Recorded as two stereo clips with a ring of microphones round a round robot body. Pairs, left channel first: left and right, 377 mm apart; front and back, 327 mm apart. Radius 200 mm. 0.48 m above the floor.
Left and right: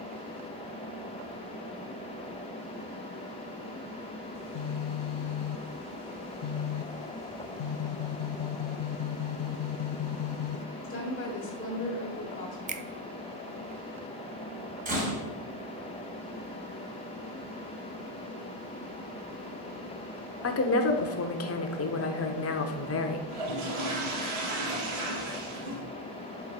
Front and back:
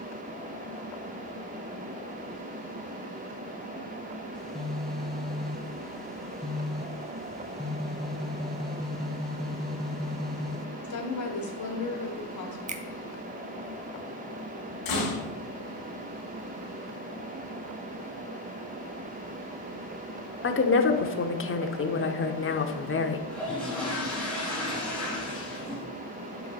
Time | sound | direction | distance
4.3 | a phone buzzing | 90° left | 0.5 m
10.8 | a woman speaking | 25° left | 1.8 m
12.7 | a finger snap | 140° right | 0.7 m
14.8 | a door slam | 20° right | 3 m
20.4 | a woman speaking | 45° left | 1.2 m
23.3 | a toilet flushing | 85° right | 3 m